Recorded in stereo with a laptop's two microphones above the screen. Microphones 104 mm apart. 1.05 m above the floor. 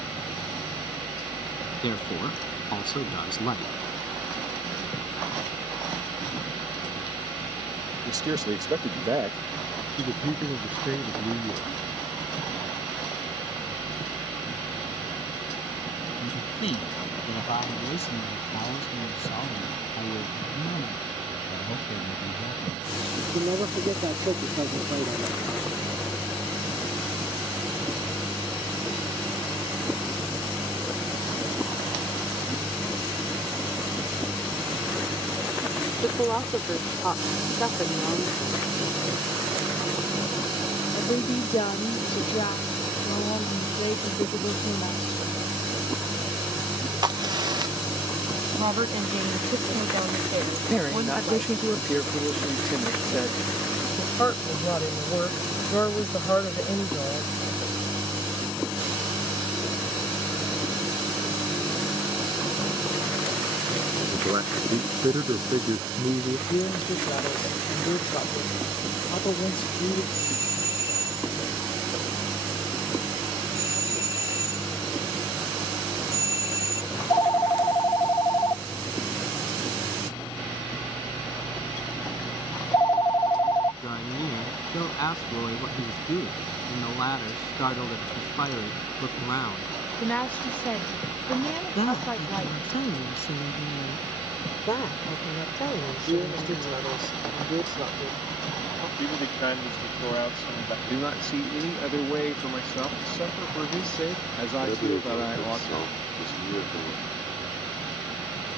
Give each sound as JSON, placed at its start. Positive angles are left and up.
{"t": 1.8, "sound": "a man speaking", "side_deg": 45}
{"t": 8.1, "sound": "a man speaking", "side_deg": -35}
{"t": 9.9, "sound": "a man speaking", "side_deg": -15}
{"t": 16.2, "sound": "a man speaking", "side_deg": 80}
{"t": 21.5, "sound": "a man speaking", "side_deg": 80}
{"t": 23.3, "sound": "a man speaking", "side_deg": -50}
{"t": 36.0, "sound": "a woman speaking", "side_deg": 5}
{"t": 40.9, "sound": "a woman speaking", "side_deg": 60}
{"t": 47.0, "sound": "a crack", "side_deg": -45}
{"t": 48.6, "sound": "a woman speaking", "side_deg": -75}
{"t": 50.7, "sound": "a man speaking", "side_deg": 0}
{"t": 54.0, "sound": "a woman speaking", "side_deg": 20}
{"t": 64.1, "sound": "a man speaking", "side_deg": -45}
{"t": 66.5, "sound": "a man speaking", "side_deg": 55}
{"t": 70.1, "sound": "a doorbell", "side_deg": -30}
{"t": 76.9, "sound": "a phone ringing", "side_deg": 40}
{"t": 83.8, "sound": "a man speaking", "side_deg": 35}
{"t": 90.0, "sound": "a woman speaking", "side_deg": 15}
{"t": 91.8, "sound": "a woman speaking", "side_deg": 85}
{"t": 94.7, "sound": "a woman speaking", "side_deg": 45}
{"t": 96.0, "sound": "a man speaking", "side_deg": -45}
{"t": 99.0, "sound": "a man speaking", "side_deg": 50}
{"t": 100.9, "sound": "a man speaking", "side_deg": 10}
{"t": 104.6, "sound": "a man speaking", "side_deg": 70}